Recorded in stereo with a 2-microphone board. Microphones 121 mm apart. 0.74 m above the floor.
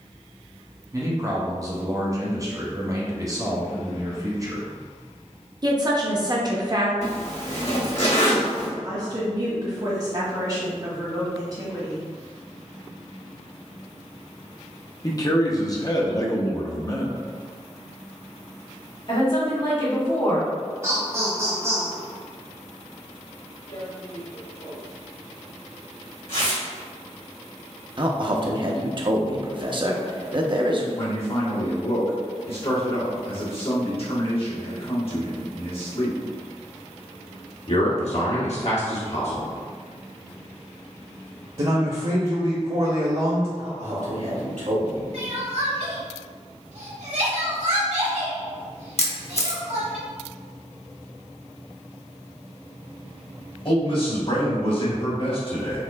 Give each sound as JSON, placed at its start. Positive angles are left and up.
{"t": 0.9, "sound": "a man speaking", "side_deg": -30, "distance_m": 1.0}
{"t": 5.6, "sound": "a woman speaking", "side_deg": -35, "distance_m": 0.7}
{"t": 7.0, "sound": "a zipper", "side_deg": 65, "distance_m": 1.8}
{"t": 8.8, "sound": "a woman speaking", "side_deg": -40, "distance_m": 1.0}
{"t": 15.0, "sound": "a man speaking", "side_deg": 30, "distance_m": 0.6}
{"t": 19.1, "sound": "a woman speaking", "side_deg": 40, "distance_m": 1.6}
{"t": 20.8, "sound": "laughter", "side_deg": -25, "distance_m": 1.3}
{"t": 23.7, "sound": "tearing paper", "side_deg": 70, "distance_m": 2.0}
{"t": 28.0, "sound": "a man speaking", "side_deg": -40, "distance_m": 0.6}
{"t": 30.9, "sound": "a man speaking", "side_deg": 50, "distance_m": 1.7}
{"t": 37.7, "sound": "a man speaking", "side_deg": 60, "distance_m": 1.6}
{"t": 41.6, "sound": "a man speaking", "side_deg": -50, "distance_m": 0.7}
{"t": 43.6, "sound": "a man speaking", "side_deg": -70, "distance_m": 1.7}
{"t": 45.1, "sound": "crying", "side_deg": -75, "distance_m": 1.6}
{"t": 49.0, "sound": "a camera shutter", "side_deg": 60, "distance_m": 0.8}
{"t": 53.6, "sound": "a man speaking", "side_deg": 50, "distance_m": 1.7}